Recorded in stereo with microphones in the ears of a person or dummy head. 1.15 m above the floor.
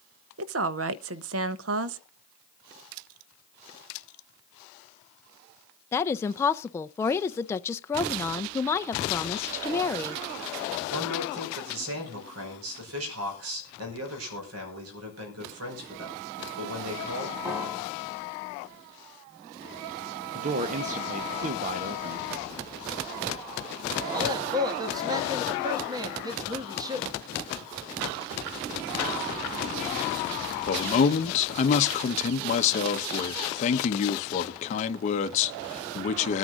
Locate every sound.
0.4 s a woman speaking: 75° right (ahead or behind), 0.9 m
5.9 s a woman speaking: 15° left (ahead or behind), 0.6 m
10.9 s a man speaking: 85° right, 5.5 m
17.4 s a piano: 10° right (ahead or behind), 1.4 m
20.3 s a man speaking: 45° right (ahead or behind), 0.8 m
24.1 s a man speaking: 20° right (ahead or behind), 1.7 m
30.7 s a man speaking: 40° left (ahead or behind), 1.0 m